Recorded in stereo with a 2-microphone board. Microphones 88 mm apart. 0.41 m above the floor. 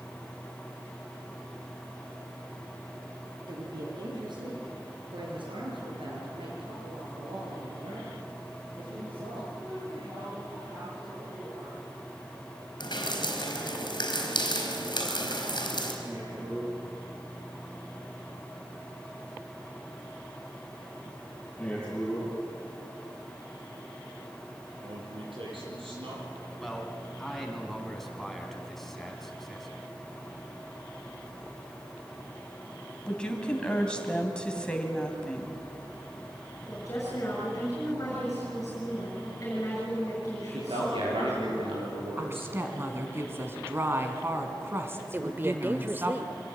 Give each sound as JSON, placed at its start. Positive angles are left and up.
{"t": 3.5, "sound": "a woman speaking", "side_deg": -50, "distance_m": 6.5}
{"t": 9.6, "sound": "a woman speaking", "side_deg": -45, "distance_m": 8.5}
{"t": 12.8, "sound": "dripping", "side_deg": 55, "distance_m": 4.5}
{"t": 16.0, "sound": "a man speaking", "side_deg": -30, "distance_m": 8.5}
{"t": 21.6, "sound": "a man speaking", "side_deg": 15, "distance_m": 9.5}
{"t": 24.8, "sound": "a man speaking", "side_deg": -85, "distance_m": 10.0}
{"t": 26.6, "sound": "a man speaking", "side_deg": 0, "distance_m": 3.5}
{"t": 33.1, "sound": "a woman speaking", "side_deg": 10, "distance_m": 3.0}
{"t": 36.7, "sound": "a woman speaking", "side_deg": 35, "distance_m": 7.0}
{"t": 40.5, "sound": "a man speaking", "side_deg": -80, "distance_m": 8.5}
{"t": 42.2, "sound": "a woman speaking", "side_deg": -30, "distance_m": 3.0}
{"t": 45.1, "sound": "a woman speaking", "side_deg": -25, "distance_m": 1.1}